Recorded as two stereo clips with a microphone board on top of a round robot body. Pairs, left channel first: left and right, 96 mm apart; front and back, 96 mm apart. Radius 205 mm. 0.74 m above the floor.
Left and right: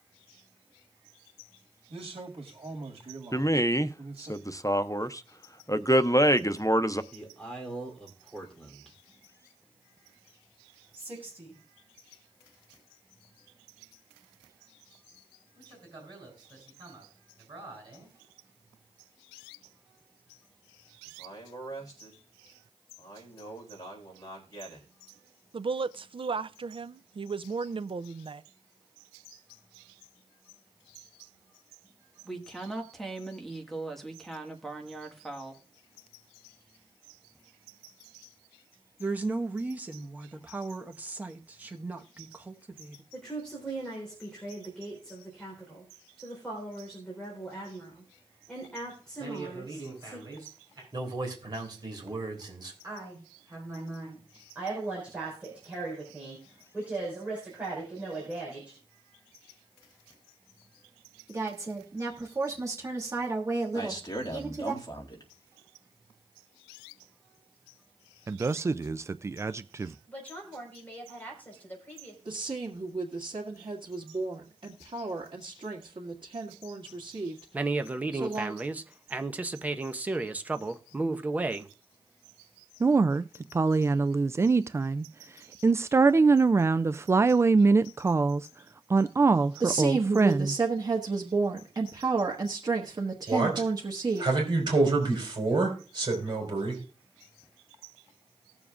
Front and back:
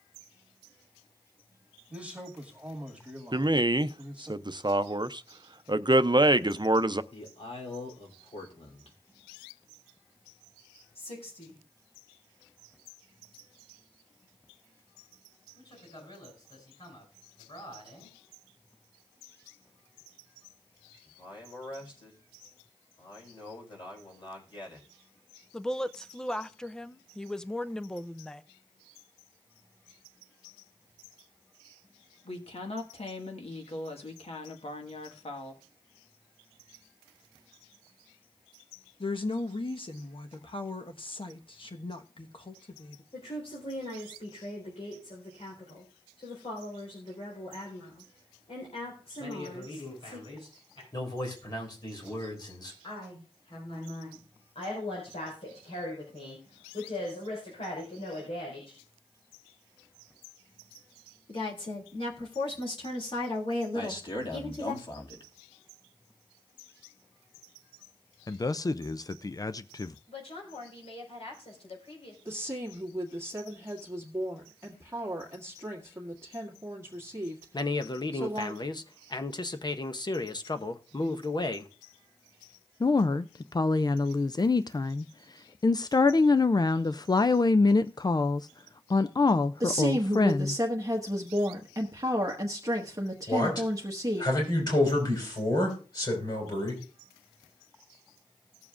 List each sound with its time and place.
1.9 s a man speaking: 100° right, 2 m
3.3 s a man speaking: 140° left, 0.7 m
7.1 s a man speaking: 10° left, 3 m
10.9 s a woman speaking: 20° right, 7 m
15.5 s a man speaking: 40° right, 6.5 m
21.1 s a man speaking: 40° left, 4.5 m
25.5 s a woman speaking: 85° right, 0.6 m
32.2 s a woman speaking: 5° left, 1.8 m
39.0 s a woman speaking: 20° right, 1.3 m
43.1 s a woman speaking: 10° left, 4 m
49.2 s a man speaking: 35° right, 9 m
50.9 s a man speaking: 45° right, 3.5 m
52.8 s a woman speaking: 30° right, 9.5 m
54.5 s a woman speaking: 15° right, 5.5 m
61.3 s a woman speaking: 30° right, 2.5 m
63.7 s a man speaking: 40° left, 2.5 m
68.3 s a man speaking: 35° right, 0.5 m
70.1 s a woman speaking: 15° left, 4.5 m
72.2 s a woman speaking: 120° right, 1.8 m
77.5 s a man speaking: 20° right, 1.0 m
82.8 s a woman speaking: 35° right, 0.5 m
89.6 s a woman speaking: 130° right, 1.2 m
93.3 s a man speaking: 45° right, 5 m